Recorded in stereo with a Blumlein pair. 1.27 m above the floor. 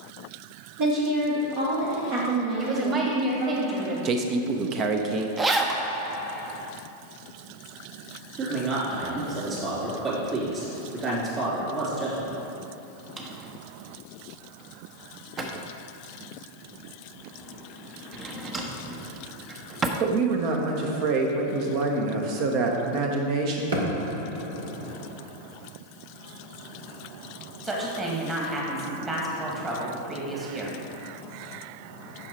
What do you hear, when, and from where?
0.8 s a woman speaking: 45° right, 1.4 m
2.6 s a woman speaking: 25° right, 2.5 m
4.0 s a man speaking: 35° right, 0.9 m
5.4 s a zipper: 15° right, 0.8 m
8.4 s a man speaking: 25° right, 3 m
13.2 s a drawer: 20° right, 0.9 m
20.0 s a woman speaking: 45° right, 1.2 m
23.7 s a thud: 70° right, 2 m
27.6 s a woman speaking: 15° right, 1.9 m